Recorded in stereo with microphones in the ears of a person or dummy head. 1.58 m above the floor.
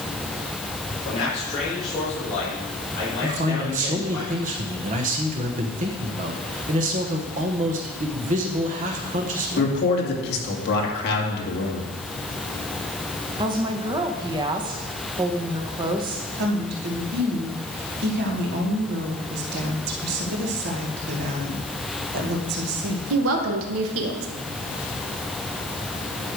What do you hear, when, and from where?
1.1 s a man speaking: 40° left (ahead or behind), 4 m; by 4.2 s 35° left (ahead or behind), 7 m
3.2 s a man speaking: 40° right (ahead or behind), 1.4 m
9.6 s a man speaking: 60° left (ahead or behind), 2.5 m
13.4 s a woman speaking: 25° right (ahead or behind), 1.3 m
16.4 s a woman speaking: 60° right (ahead or behind), 2 m
23.1 s a woman speaking: 80° right, 1.7 m